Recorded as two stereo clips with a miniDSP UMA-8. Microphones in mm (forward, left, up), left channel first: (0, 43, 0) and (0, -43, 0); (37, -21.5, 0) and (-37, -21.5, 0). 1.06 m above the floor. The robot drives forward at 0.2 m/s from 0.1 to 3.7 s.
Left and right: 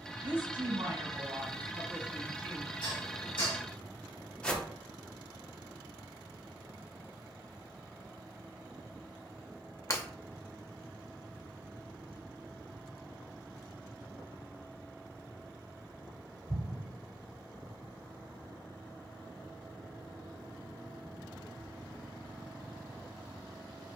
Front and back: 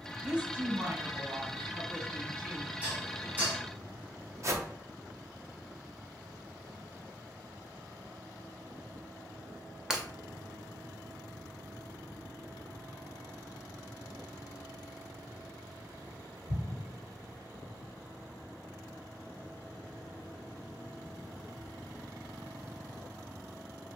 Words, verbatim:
Use two minor blocks of the three keys.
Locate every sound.
0.2 s a woman speaking: 115° right, 0.8 m; by 2.7 s 140° right, 1.1 m
2.8 s dishes clattering: 110° left, 1.2 m; by 3.6 s 120° left, 1.3 m
4.4 s a whoosh: 165° left, 0.5 m
9.9 s breaking glass: 105° left, 0.5 m
16.5 s an explosion: 160° right, 1.1 m